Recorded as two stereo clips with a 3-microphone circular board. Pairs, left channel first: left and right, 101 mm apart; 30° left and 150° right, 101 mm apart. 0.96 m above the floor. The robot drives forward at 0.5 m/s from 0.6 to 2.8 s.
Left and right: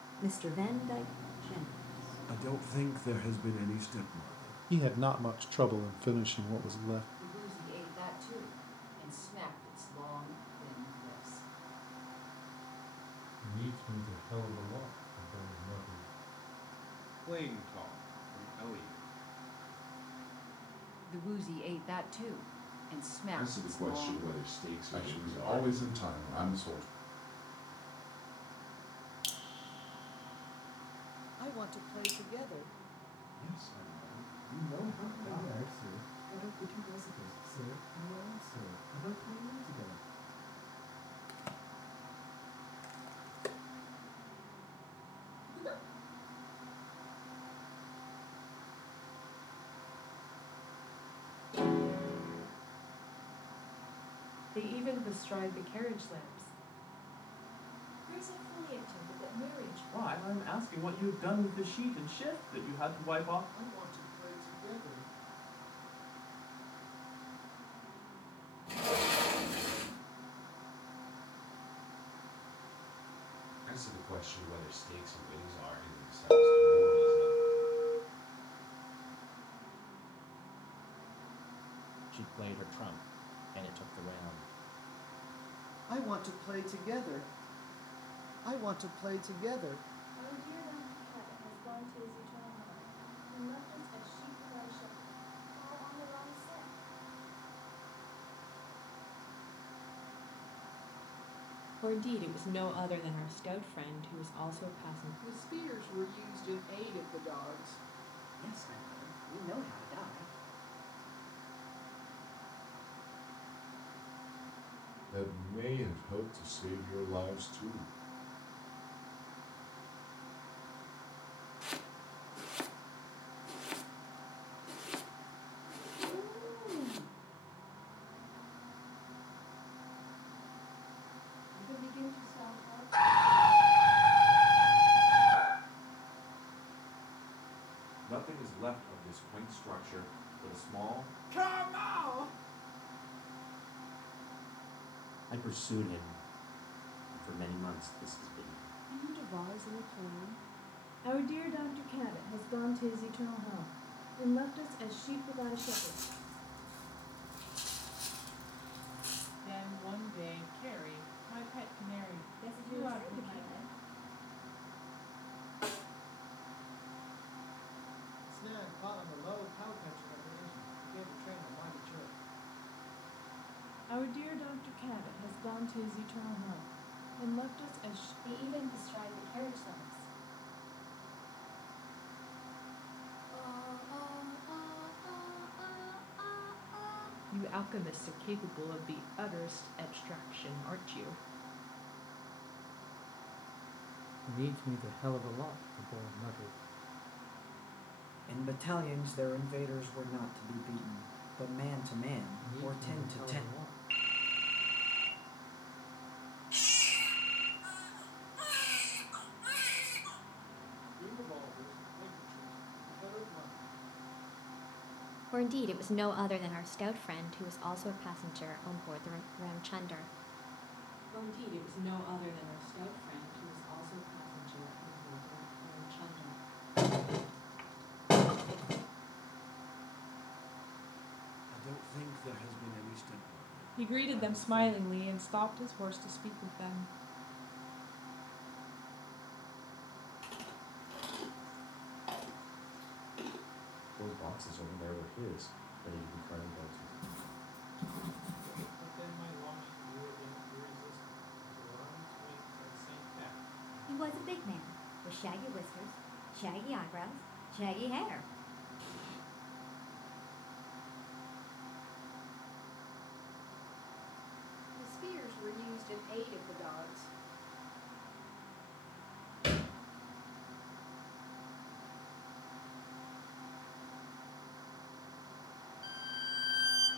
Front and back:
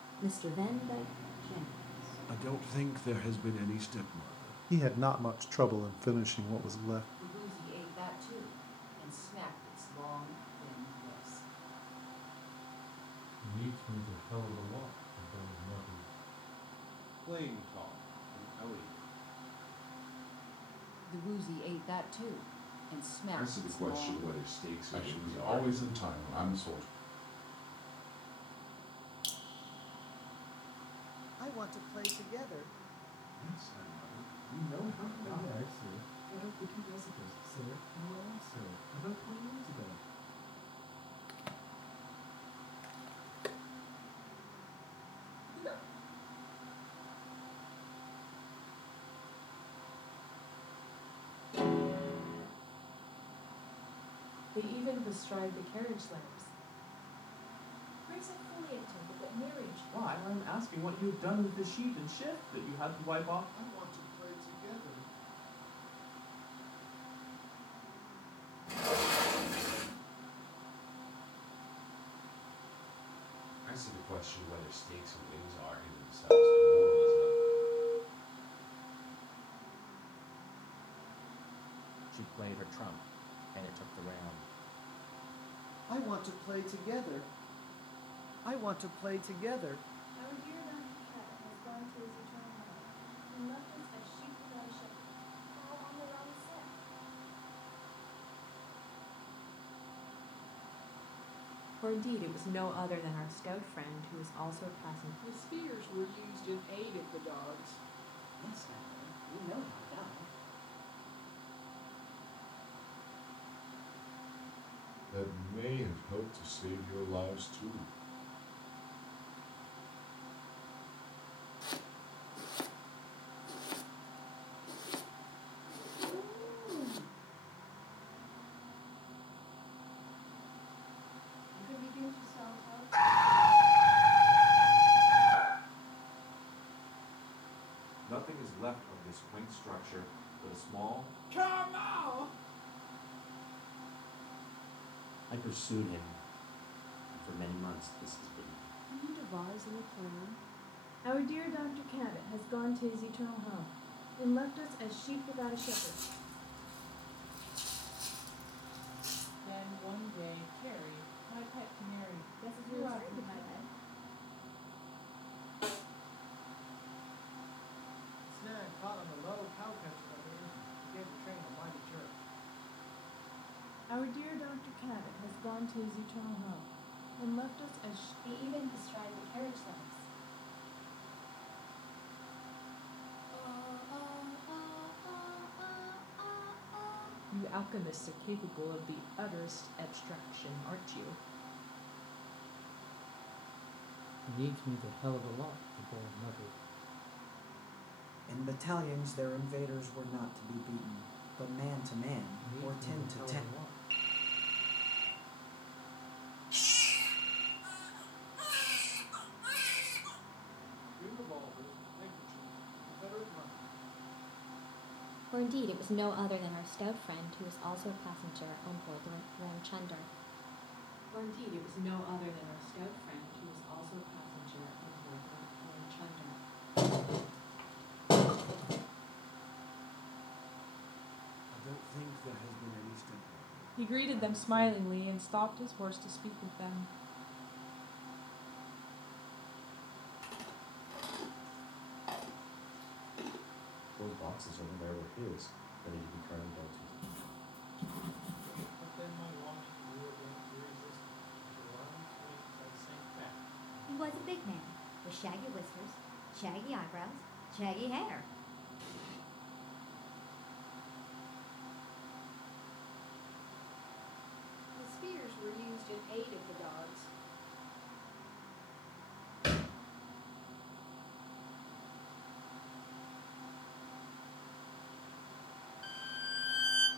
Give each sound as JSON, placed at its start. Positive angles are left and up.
{"t": 0.2, "sound": "a woman speaking", "azimuth_deg": -150, "distance_m": 0.6}
{"t": 2.3, "sound": "a man speaking", "azimuth_deg": 65, "distance_m": 0.8}
{"t": 4.7, "sound": "a man speaking", "azimuth_deg": -95, "distance_m": 0.5}
{"t": 7.2, "sound": "a woman speaking", "azimuth_deg": -125, "distance_m": 4.0}
{"t": 13.4, "sound": "a man speaking", "azimuth_deg": -125, "distance_m": 4.0}
{"t": 17.3, "sound": "a man speaking", "azimuth_deg": -175, "distance_m": 1.2}
{"t": 21.1, "sound": "a woman speaking", "azimuth_deg": -10, "distance_m": 0.8}
{"t": 23.4, "sound": "a man speaking", "azimuth_deg": -110, "distance_m": 1.1}
{"t": 24.9, "sound": "a man speaking", "azimuth_deg": -135, "distance_m": 3.5}
{"t": 29.2, "sound": "dripping", "azimuth_deg": 180, "distance_m": 0.9}
{"t": 31.4, "sound": "a man speaking", "azimuth_deg": 85, "distance_m": 0.5}
{"t": 33.4, "sound": "a man speaking", "azimuth_deg": 100, "distance_m": 1.4}
{"t": 35.0, "sound": "a man speaking", "azimuth_deg": 110, "distance_m": 2.5}
{"t": 41.3, "sound": "a crack", "azimuth_deg": 140, "distance_m": 0.6}
{"t": 45.5, "sound": "a giggle", "azimuth_deg": -120, "distance_m": 2.5}
{"t": 51.5, "sound": "a piano", "azimuth_deg": -125, "distance_m": 3.5}
{"t": 54.5, "sound": "a woman speaking", "azimuth_deg": 165, "distance_m": 1.5}
{"t": 58.1, "sound": "a woman speaking", "azimuth_deg": -105, "distance_m": 3.0}
{"t": 59.9, "sound": "a man speaking", "azimuth_deg": 155, "distance_m": 1.7}
{"t": 63.5, "sound": "a man speaking", "azimuth_deg": -120, "distance_m": 2.5}
{"t": 68.7, "sound": "a sliding door", "azimuth_deg": -95, "distance_m": 2.0}
{"t": 73.7, "sound": "a man speaking", "azimuth_deg": -95, "distance_m": 2.5}
{"t": 76.3, "sound": "a bell", "azimuth_deg": 80, "distance_m": 0.9}
{"t": 82.1, "sound": "a man speaking", "azimuth_deg": 75, "distance_m": 0.6}
{"t": 85.9, "sound": "a man speaking", "azimuth_deg": 15, "distance_m": 1.0}
{"t": 88.5, "sound": "a man speaking", "azimuth_deg": -90, "distance_m": 0.5}
{"t": 90.2, "sound": "a woman speaking", "azimuth_deg": -125, "distance_m": 3.5}
{"t": 95.5, "sound": "a woman speaking", "azimuth_deg": -105, "distance_m": 4.0}
{"t": 101.8, "sound": "a woman speaking", "azimuth_deg": 95, "distance_m": 0.8}
{"t": 105.2, "sound": "a woman speaking", "azimuth_deg": 50, "distance_m": 1.4}
{"t": 108.4, "sound": "a man speaking", "azimuth_deg": -155, "distance_m": 1.7}
{"t": 115.1, "sound": "a man speaking", "azimuth_deg": -145, "distance_m": 2.5}
{"t": 121.6, "sound": "chopping", "azimuth_deg": -5, "distance_m": 0.5}
{"t": 126.0, "sound": "a cat meowing", "azimuth_deg": -115, "distance_m": 3.5}
{"t": 131.6, "sound": "a woman speaking", "azimuth_deg": 120, "distance_m": 2.0}
{"t": 132.9, "sound": "a scream", "azimuth_deg": 70, "distance_m": 0.7}
{"t": 138.1, "sound": "a man speaking", "azimuth_deg": -100, "distance_m": 2.5}
{"t": 141.3, "sound": "a shout", "azimuth_deg": -145, "distance_m": 1.1}
{"t": 145.3, "sound": "a man speaking", "azimuth_deg": 60, "distance_m": 1.3}
{"t": 148.9, "sound": "a woman speaking", "azimuth_deg": -110, "distance_m": 0.8}
{"t": 151.0, "sound": "a woman speaking", "azimuth_deg": 90, "distance_m": 1.5}
{"t": 155.4, "sound": "footsteps", "azimuth_deg": -140, "distance_m": 2.5}
{"t": 159.4, "sound": "a woman speaking", "azimuth_deg": 170, "distance_m": 1.7}
{"t": 162.4, "sound": "a woman speaking", "azimuth_deg": -100, "distance_m": 1.4}
{"t": 165.6, "sound": "a snare drum", "azimuth_deg": 30, "distance_m": 1.9}
{"t": 168.2, "sound": "a man speaking", "azimuth_deg": 100, "distance_m": 1.4}
{"t": 173.9, "sound": "a woman speaking", "azimuth_deg": 65, "distance_m": 1.0}
{"t": 178.2, "sound": "a woman speaking", "azimuth_deg": -120, "distance_m": 3.5}
{"t": 183.3, "sound": "singing", "azimuth_deg": 40, "distance_m": 1.0}
{"t": 187.3, "sound": "a woman speaking", "azimuth_deg": -155, "distance_m": 0.7}
{"t": 194.3, "sound": "a man speaking", "azimuth_deg": -165, "distance_m": 0.6}
{"t": 198.3, "sound": "a man speaking", "azimuth_deg": 160, "distance_m": 1.1}
{"t": 202.4, "sound": "a man speaking", "azimuth_deg": 80, "distance_m": 1.0}
{"t": 203.9, "sound": "a phone ringing", "azimuth_deg": 165, "distance_m": 1.0}
{"t": 206.5, "sound": "a baby crying", "azimuth_deg": 155, "distance_m": 1.5}
{"t": 211.0, "sound": "a man speaking", "azimuth_deg": -100, "distance_m": 2.5}
{"t": 215.3, "sound": "a woman speaking", "azimuth_deg": 175, "distance_m": 0.7}
{"t": 221.1, "sound": "a woman speaking", "azimuth_deg": -125, "distance_m": 4.0}
{"t": 226.8, "sound": "a thud", "azimuth_deg": 10, "distance_m": 1.2}
{"t": 231.5, "sound": "a man speaking", "azimuth_deg": 175, "distance_m": 0.8}
{"t": 233.8, "sound": "a woman speaking", "azimuth_deg": -110, "distance_m": 0.7}
{"t": 240.2, "sound": "chewing", "azimuth_deg": -100, "distance_m": 1.6}
{"t": 244.0, "sound": "a man speaking", "azimuth_deg": 60, "distance_m": 1.7}
{"t": 247.0, "sound": "writing", "azimuth_deg": -140, "distance_m": 3.5}
{"t": 248.8, "sound": "a man speaking", "azimuth_deg": -105, "distance_m": 3.5}
{"t": 253.9, "sound": "a woman speaking", "azimuth_deg": 145, "distance_m": 0.7}
{"t": 258.8, "sound": "an explosion", "azimuth_deg": -110, "distance_m": 4.0}
{"t": 264.8, "sound": "a woman speaking", "azimuth_deg": -145, "distance_m": 1.9}
{"t": 269.4, "sound": "a thud", "azimuth_deg": -105, "distance_m": 2.0}
{"t": 275.8, "sound": "a violin", "azimuth_deg": -50, "distance_m": 0.8}